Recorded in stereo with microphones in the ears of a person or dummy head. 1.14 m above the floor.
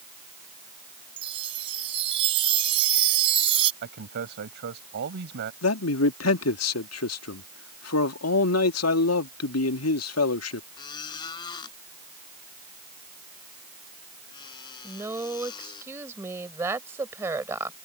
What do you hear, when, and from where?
1.2 s a chime: 35° right (ahead or behind)
3.8 s a man speaking: 55° right (ahead or behind)
5.6 s a man speaking: 80° left
10.8 s a squeak: 25° left (ahead or behind)
14.8 s a woman speaking: 15° right (ahead or behind)